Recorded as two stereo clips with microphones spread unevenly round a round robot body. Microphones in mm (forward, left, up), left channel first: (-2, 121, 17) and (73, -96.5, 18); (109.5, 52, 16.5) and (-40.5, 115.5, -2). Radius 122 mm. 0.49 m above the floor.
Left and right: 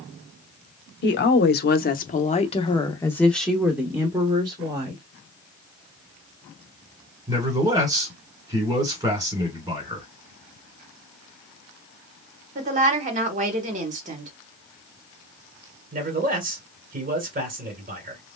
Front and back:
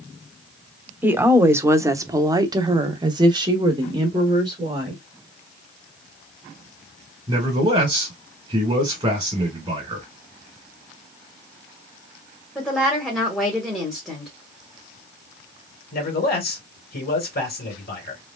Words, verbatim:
He always was as polite to her as if she were the emperor's wife. Nevertheless, he was fascinated by her. But the latter had not waited an instant. Nevertheless, he was fascinated by her.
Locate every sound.
1.0 s a woman speaking: 85° left, 1.2 m; by 5.0 s 140° right, 1.5 m
7.3 s a man speaking: 145° right, 1.9 m
12.6 s a woman speaking: 115° right, 1.2 m
15.9 s a man speaking: 25° right, 2 m